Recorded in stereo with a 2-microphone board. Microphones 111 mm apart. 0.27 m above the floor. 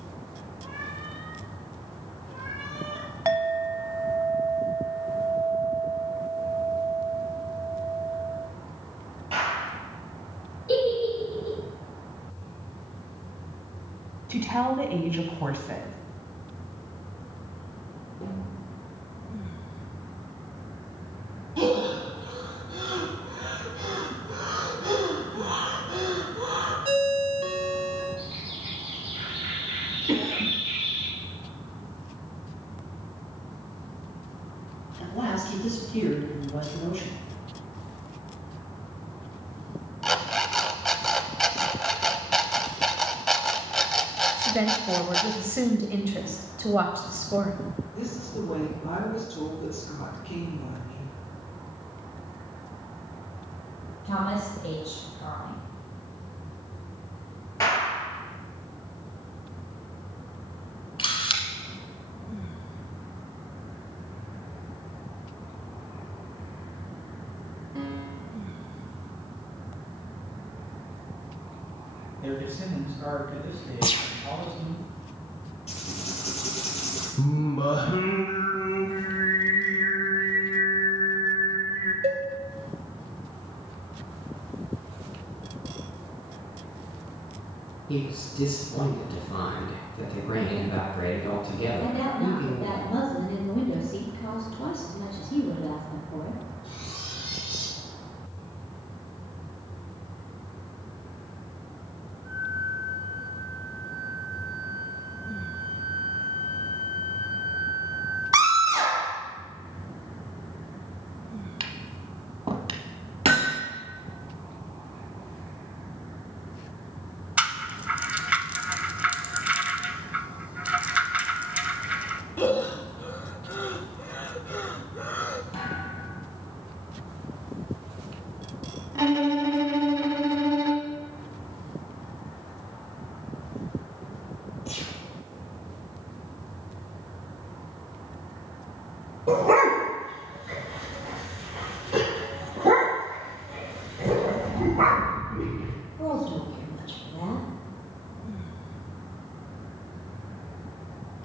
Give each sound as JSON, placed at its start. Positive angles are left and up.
{"t": 0.6, "sound": "a cat meowing", "side_deg": -50, "distance_m": 4.5}
{"t": 3.2, "sound": "a clink", "side_deg": -25, "distance_m": 0.6}
{"t": 9.3, "sound": "a clap", "side_deg": -60, "distance_m": 4.0}
{"t": 10.7, "sound": "a giggle", "side_deg": 35, "distance_m": 5.5}
{"t": 14.3, "sound": "a woman speaking", "side_deg": -20, "distance_m": 1.5}
{"t": 18.2, "sound": "a snare drum", "side_deg": 75, "distance_m": 5.5}
{"t": 21.6, "sound": "breathing", "side_deg": -50, "distance_m": 1.5}
{"t": 26.9, "sound": "a ringtone", "side_deg": -65, "distance_m": 1.0}
{"t": 28.2, "sound": "a bird", "side_deg": -65, "distance_m": 3.5}
{"t": 30.1, "sound": "a cough", "side_deg": -35, "distance_m": 2.0}
{"t": 35.0, "sound": "a man speaking", "side_deg": 80, "distance_m": 5.5}
{"t": 40.0, "sound": "an alarm clock", "side_deg": 5, "distance_m": 0.7}
{"t": 44.4, "sound": "a woman speaking", "side_deg": -20, "distance_m": 0.9}
{"t": 47.9, "sound": "a woman speaking", "side_deg": 70, "distance_m": 4.0}
{"t": 54.0, "sound": "a woman speaking", "side_deg": 75, "distance_m": 5.5}
{"t": 57.6, "sound": "a clap", "side_deg": 30, "distance_m": 3.5}
{"t": 61.0, "sound": "a camera shutter", "side_deg": 55, "distance_m": 1.5}
{"t": 67.8, "sound": "a piano", "side_deg": -35, "distance_m": 2.0}
{"t": 72.2, "sound": "a man speaking", "side_deg": -20, "distance_m": 3.0}
{"t": 73.8, "sound": "a gunshot", "side_deg": 60, "distance_m": 1.1}
{"t": 75.7, "sound": "writing", "side_deg": 80, "distance_m": 2.5}
{"t": 77.2, "sound": "singing", "side_deg": 50, "distance_m": 1.7}
{"t": 82.0, "sound": "a cowbell", "side_deg": -75, "distance_m": 1.5}
{"t": 87.9, "sound": "a man speaking", "side_deg": 55, "distance_m": 3.0}
{"t": 91.8, "sound": "a woman speaking", "side_deg": 60, "distance_m": 5.5}
{"t": 96.6, "sound": "cutlery clinking", "side_deg": 55, "distance_m": 4.5}
{"t": 102.2, "sound": "a flute", "side_deg": 20, "distance_m": 1.8}
{"t": 108.3, "sound": "a scream", "side_deg": -30, "distance_m": 1.2}
{"t": 111.6, "sound": "tapping", "side_deg": -55, "distance_m": 0.9}
{"t": 113.2, "sound": "hammering", "side_deg": -70, "distance_m": 1.8}
{"t": 117.4, "sound": "a rattle", "side_deg": -15, "distance_m": 0.5}
{"t": 122.4, "sound": "breathing", "side_deg": 20, "distance_m": 0.6}
{"t": 125.5, "sound": "a thud", "side_deg": 65, "distance_m": 4.0}
{"t": 128.9, "sound": "a violin", "side_deg": -30, "distance_m": 0.9}
{"t": 134.7, "sound": "a gunshot", "side_deg": 80, "distance_m": 3.0}
{"t": 139.3, "sound": "a dog barking", "side_deg": -70, "distance_m": 4.0}
{"t": 146.0, "sound": "a woman speaking", "side_deg": 50, "distance_m": 6.0}